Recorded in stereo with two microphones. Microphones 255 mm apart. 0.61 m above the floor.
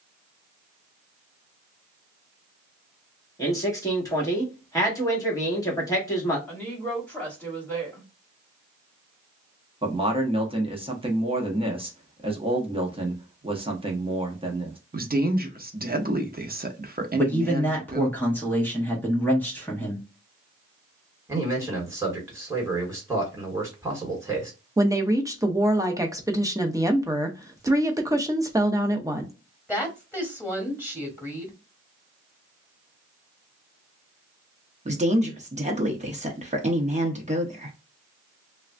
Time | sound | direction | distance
3.4 | a man speaking | 15° left (ahead or behind) | 1.4 m
6.5 | a woman speaking | 5° left (ahead or behind) | 1.6 m
9.8 | a man speaking | 20° right (ahead or behind) | 0.7 m
14.9 | a woman speaking | 35° right (ahead or behind) | 0.7 m
17.2 | a man speaking | 5° left (ahead or behind) | 1.1 m
21.3 | a man speaking | 10° right (ahead or behind) | 1.7 m
24.8 | a woman speaking | 15° right (ahead or behind) | 0.6 m
29.7 | a woman speaking | 5° left (ahead or behind) | 1.0 m
34.9 | a woman speaking | 30° right (ahead or behind) | 0.8 m